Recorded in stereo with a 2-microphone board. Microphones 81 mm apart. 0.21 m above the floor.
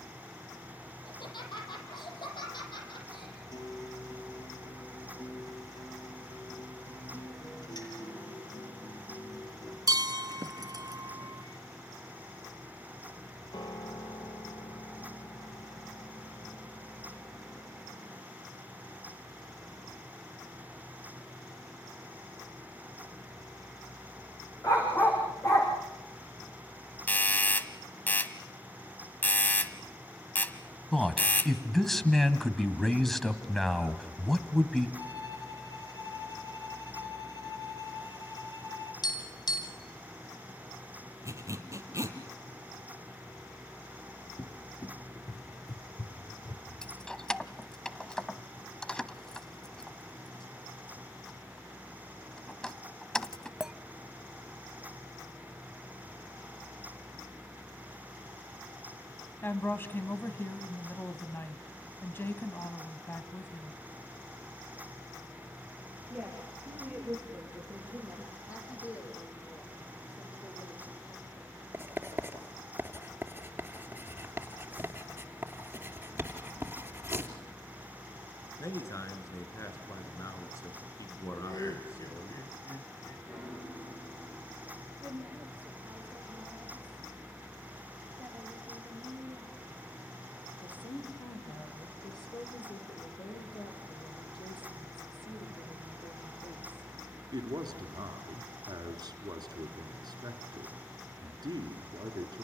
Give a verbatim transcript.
But if this man could be raised up now, what would be... Ambrosch came over here in the middle of the night, and Jake and Anna went back with him. Yes, he it was good that they did not have to do it anymore. Many times they passed by the mouths of the people around. It was denied, as was to have been expected. Indeed, why they took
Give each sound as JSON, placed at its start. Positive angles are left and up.
{"t": 1.1, "sound": "laughter", "side_deg": 80, "distance_m": 7.5}
{"t": 3.5, "sound": "a guitar", "side_deg": 65, "distance_m": 5.5}
{"t": 9.9, "sound": "a bell", "side_deg": -55, "distance_m": 1.2}
{"t": 13.5, "sound": "a piano", "side_deg": 75, "distance_m": 1.9}
{"t": 24.6, "sound": "a dog barking", "side_deg": 45, "distance_m": 8.0}
{"t": 27.1, "sound": "a doorbell", "side_deg": 25, "distance_m": 1.4}
{"t": 30.9, "sound": "a man speaking", "side_deg": 5, "distance_m": 1.7}
{"t": 35.0, "sound": "a violin", "side_deg": 55, "distance_m": 7.0}
{"t": 39.0, "sound": "tapping", "side_deg": 65, "distance_m": 3.5}
{"t": 41.2, "sound": "a zipper", "side_deg": -45, "distance_m": 2.0}
{"t": 44.4, "sound": "a cupboard door", "side_deg": 55, "distance_m": 2.5}
{"t": 46.8, "sound": "keys jangling", "side_deg": 10, "distance_m": 0.7}
{"t": 53.6, "sound": "a clink", "side_deg": -5, "distance_m": 0.5}
{"t": 59.4, "sound": "a woman speaking", "side_deg": 30, "distance_m": 1.3}
{"t": 66.1, "sound": "a woman speaking", "side_deg": -10, "distance_m": 6.0}
{"t": 68.5, "sound": "a woman speaking", "side_deg": 45, "distance_m": 7.5}
{"t": 71.7, "sound": "writing", "side_deg": -25, "distance_m": 2.5}
{"t": 78.6, "sound": "a man speaking", "side_deg": 45, "distance_m": 3.5}
{"t": 81.3, "sound": "laughter", "side_deg": 45, "distance_m": 4.0}
{"t": 83.3, "sound": "a piano", "side_deg": 5, "distance_m": 9.0}
{"t": 85.0, "sound": "a woman speaking", "side_deg": -20, "distance_m": 6.0}
{"t": 90.5, "sound": "a woman speaking", "side_deg": 80, "distance_m": 6.5}
{"t": 97.3, "sound": "a man speaking", "side_deg": -65, "distance_m": 2.5}